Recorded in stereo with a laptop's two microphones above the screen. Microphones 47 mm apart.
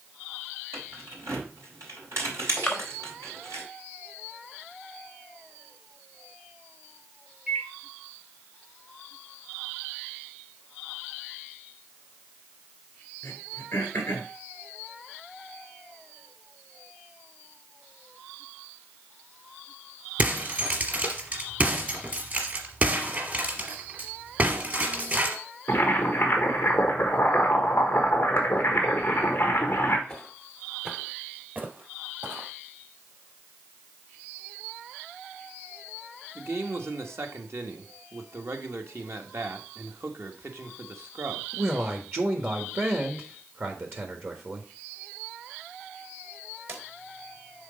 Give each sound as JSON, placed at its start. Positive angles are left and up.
{"t": 0.7, "sound": "keys jangling", "side_deg": -90, "distance_m": 3.5}
{"t": 2.7, "sound": "a splash", "side_deg": 15, "distance_m": 1.0}
{"t": 7.5, "sound": "a microwave", "side_deg": -15, "distance_m": 1.4}
{"t": 13.2, "sound": "throat clearing", "side_deg": 60, "distance_m": 2.0}
{"t": 20.2, "sound": "breaking glass", "side_deg": -40, "distance_m": 2.5}
{"t": 25.7, "sound": "boiling", "side_deg": 45, "distance_m": 1.1}
{"t": 30.1, "sound": "footsteps", "side_deg": 15, "distance_m": 1.1}
{"t": 36.4, "sound": "a man speaking", "side_deg": -60, "distance_m": 1.3}
{"t": 41.5, "sound": "a man speaking", "side_deg": -50, "distance_m": 1.4}
{"t": 46.7, "sound": "a drawer", "side_deg": -50, "distance_m": 2.5}